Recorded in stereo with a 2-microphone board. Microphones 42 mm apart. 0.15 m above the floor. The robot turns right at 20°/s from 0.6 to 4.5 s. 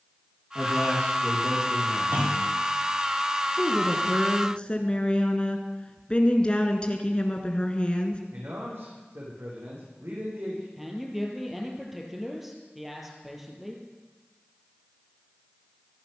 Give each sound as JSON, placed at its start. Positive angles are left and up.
{"t": 0.6, "sound": "a man speaking", "azimuth_deg": 140, "distance_m": 5.0}
{"t": 2.1, "sound": "a clunk", "side_deg": -40, "distance_m": 6.0}
{"t": 3.6, "sound": "a woman speaking", "side_deg": 15, "distance_m": 1.9}
{"t": 8.3, "sound": "a man speaking", "side_deg": -70, "distance_m": 7.0}
{"t": 10.8, "sound": "a man speaking", "side_deg": 0, "distance_m": 3.0}